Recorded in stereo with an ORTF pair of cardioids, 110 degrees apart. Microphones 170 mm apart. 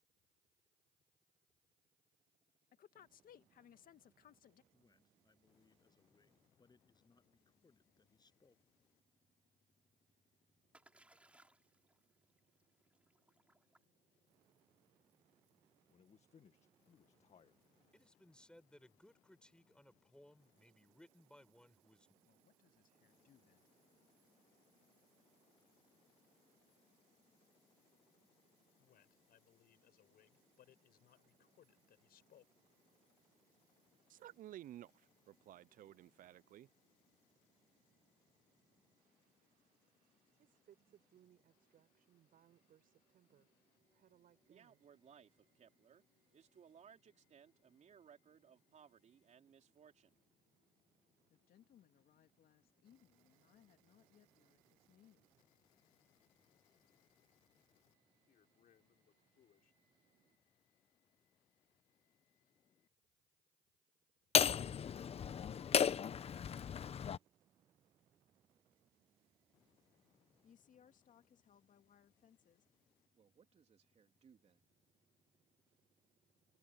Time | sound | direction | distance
2.7 | a woman speaking | 60° left | ?
4.7 | a man speaking | 25° left | ?
10.7 | a splash | 5° right | ?
15.9 | a man speaking | 40° left | ?
17.9 | a man speaking | 5° left | ?
22.2 | a man speaking | 55° left | ?
28.8 | a man speaking | 65° left | ?
34.1 | a man speaking | 55° right | ?
40.4 | a woman speaking | 55° right | ?
44.5 | a man speaking | 45° right | ?
51.3 | a woman speaking | 60° left | ?
58.3 | a man speaking | 60° left | ?
64.3 | hammering | 40° left | ?
70.4 | a woman speaking | 50° left | ?
73.2 | a man speaking | 40° right | ?